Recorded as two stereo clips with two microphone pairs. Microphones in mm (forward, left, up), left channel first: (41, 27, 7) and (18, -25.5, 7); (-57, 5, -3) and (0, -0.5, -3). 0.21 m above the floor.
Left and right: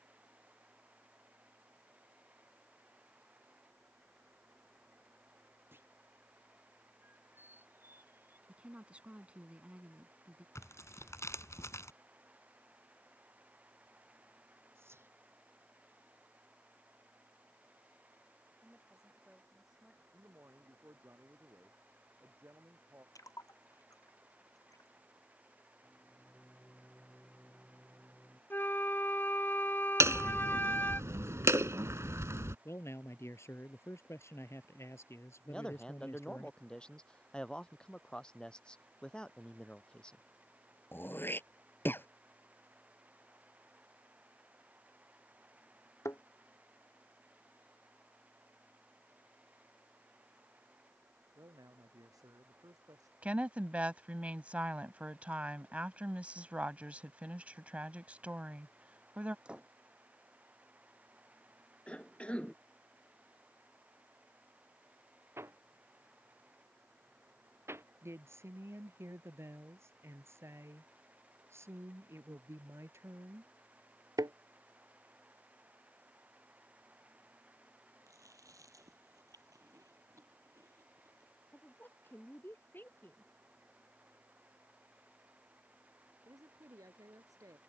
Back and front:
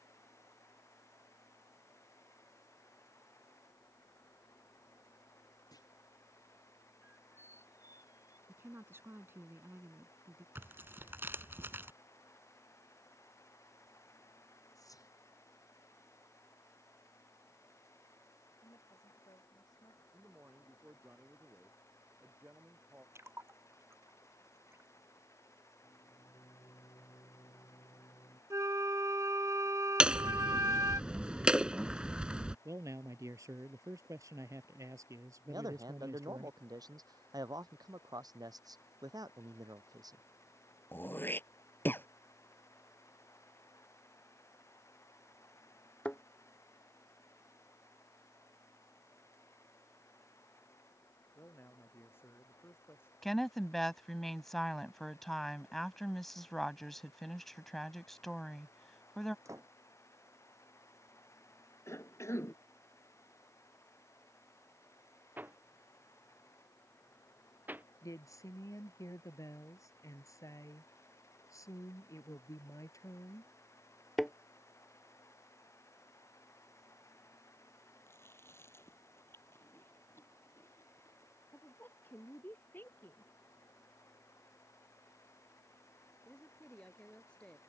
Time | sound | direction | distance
5.7 | a clunk | 165° right | ?
7.0 | a squeak | 60° right | ?
8.5 | a woman speaking | 45° right | ?
10.6 | tearing paper | 45° left | ?
14.8 | whispering | 160° right | ?
18.6 | a woman speaking | 165° left | ?
20.1 | a man speaking | 60° right | ?
23.1 | a splash | 40° left | ?
25.8 | a microwave | 140° left | ?
28.5 | a flute | 15° left | ?
30.0 | hammering | 80° right | ?
32.6 | a man speaking | 25° left | ?
35.5 | a man speaking | 10° right | ?
40.9 | throat clearing | 120° left | ?
46.0 | a thud | 105° left | ?
51.4 | a man speaking | 130° right | ?
53.2 | a woman speaking | 110° right | ?
59.5 | a door slam | 40° right | ?
61.9 | a cough | 135° left | ?
65.4 | hammering | 65° right | ?
68.0 | a woman speaking | 155° right | ?
74.2 | a thud | 100° right | ?
78.1 | chewing | 135° right | ?
81.5 | a woman speaking | 120° left | ?
86.2 | a woman speaking | 110° right | ?